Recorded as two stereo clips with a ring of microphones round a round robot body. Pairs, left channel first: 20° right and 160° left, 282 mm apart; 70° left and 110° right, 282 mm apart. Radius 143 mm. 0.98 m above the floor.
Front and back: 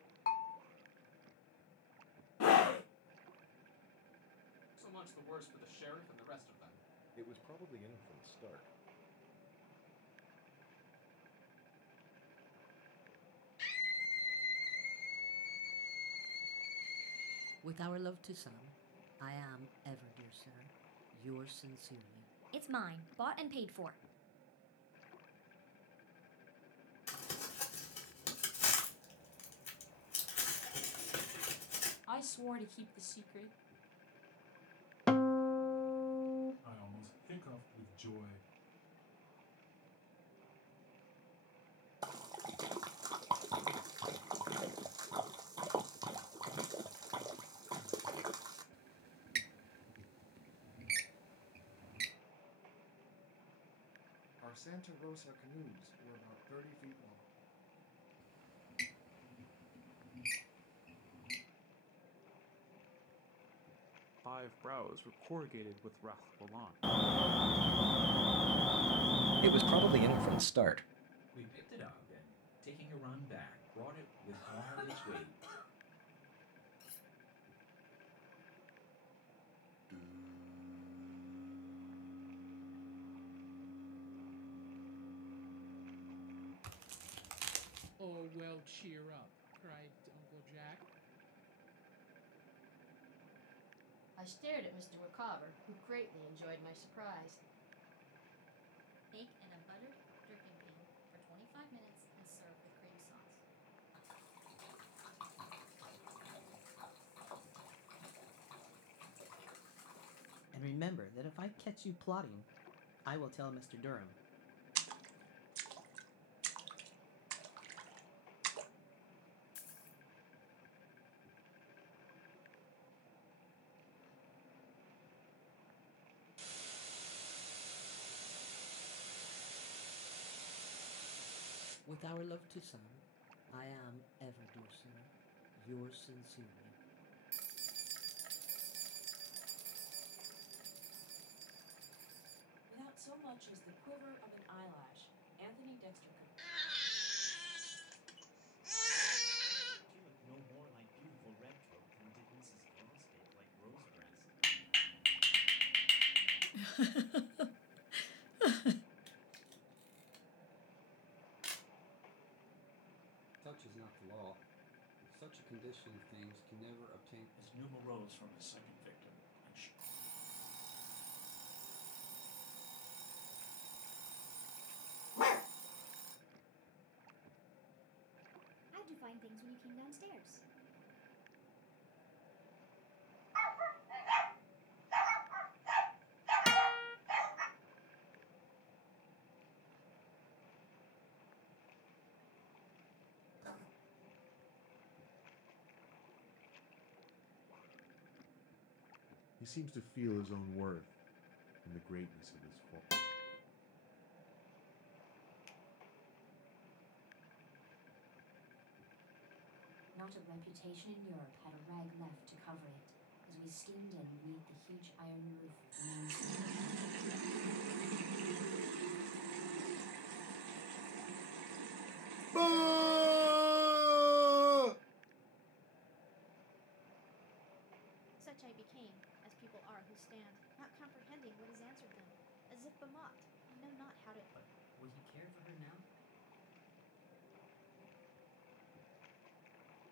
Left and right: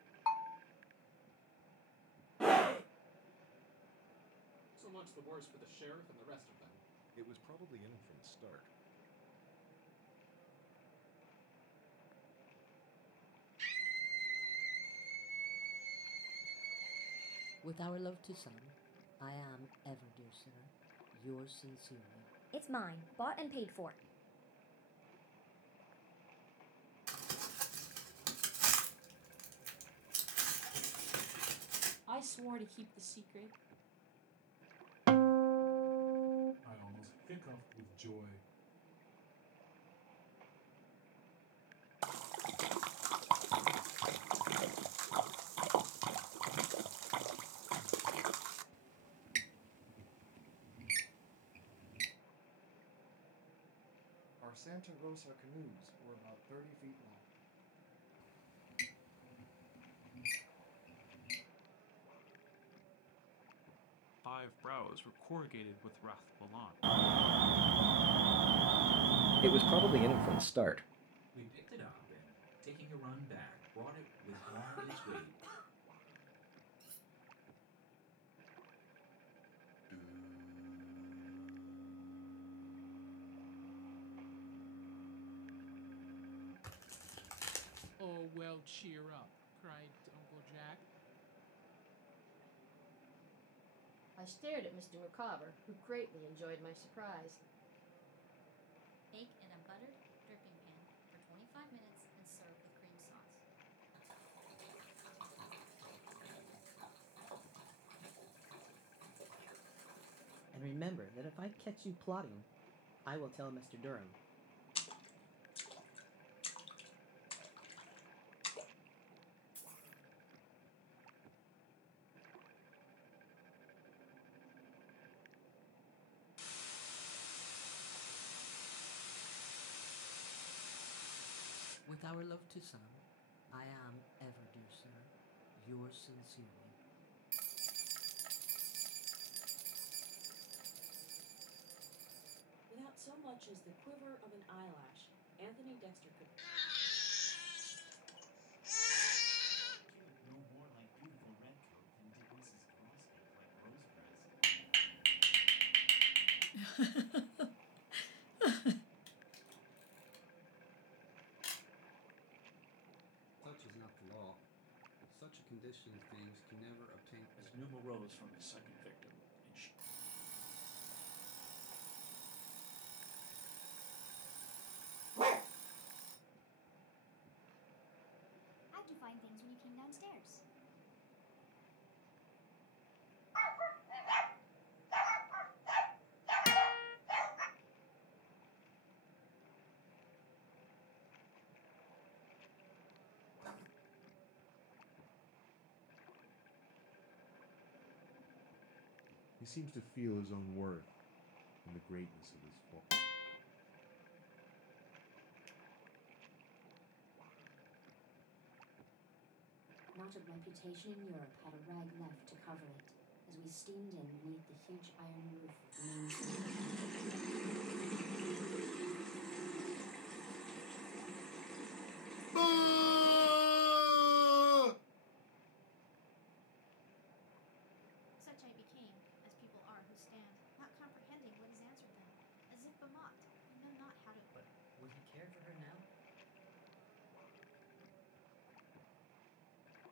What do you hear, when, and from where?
0.3 s a bell: 40° left, 0.6 m
2.4 s a scream: 20° right, 0.9 m
4.8 s a man speaking: 35° right, 2.5 m
7.2 s a man speaking: 105° right, 0.9 m
13.6 s a scream: 45° right, 3 m
17.6 s a man speaking: 135° left, 0.5 m
22.5 s a woman speaking: 145° left, 0.7 m
27.1 s crumpling: 90° right, 2.5 m
32.1 s a woman speaking: 50° right, 1.0 m
35.1 s a guitar: 110° right, 0.7 m
36.6 s a man speaking: 55° right, 2.5 m
42.0 s a splash: 125° right, 0.5 m
48.7 s a squeak: 165° right, 0.6 m
54.4 s a man speaking: 60° right, 1.3 m
58.2 s a squeak: 65° left, 1.6 m
64.2 s a woman speaking: 80° left, 0.6 m
66.8 s an alarm: 110° right, 1.3 m
69.4 s a man speaking: 160° left, 0.6 m
71.3 s a man speaking: 70° right, 2 m
74.3 s a cough: 15° right, 3.5 m
76.8 s cutlery clinking: 40° right, 1.4 m
79.9 s singing: 105° left, 1.8 m
86.6 s tearing paper: 145° left, 0.9 m
88.0 s a woman speaking: 145° right, 0.7 m
94.2 s a woman speaking: 165° left, 1.5 m
99.1 s a woman speaking: 160° right, 1.6 m
103.9 s a splash: 45° right, 2.5 m
110.5 s a man speaking: 30° right, 0.5 m
114.8 s a splash: 140° left, 0.6 m
119.5 s a dropped coin: 15° right, 3 m
126.4 s a hiss: 90° left, 1.3 m
131.9 s a man speaking: 45° left, 0.8 m
137.3 s keys jangling: 150° right, 0.5 m
142.7 s a woman speaking: 175° left, 2.5 m
146.4 s a baby crying: 70° left, 0.9 m
149.9 s a man speaking: 70° left, 2 m
154.4 s a clap: 110° right, 2 m
156.5 s a giggle: 20° left, 0.5 m
159.1 s a camera shutter: 70° left, 1.8 m
163.4 s a man speaking: 95° left, 1.0 m
167.4 s a man speaking: 25° right, 2.5 m
169.8 s an alarm clock: 170° right, 2 m
175.2 s a dog barking: 50° right, 0.9 m
178.7 s a woman speaking: 95° left, 1.2 m
183.3 s a dog barking: 145° left, 2 m
186.5 s a guitar: 60° left, 0.6 m
193.4 s writing: 150° right, 1.9 m
199.4 s a man speaking: 15° left, 0.6 m
202.9 s a guitar: 55° left, 1.2 m
205.5 s a finger snap: 55° right, 1.0 m
209.9 s a woman speaking: 170° left, 2.5 m
215.7 s a running tap: 155° left, 0.8 m
222.3 s a scream: 80° left, 0.7 m
228.2 s a woman speaking: 65° left, 1.2 m
234.3 s a man speaking: 60° right, 3 m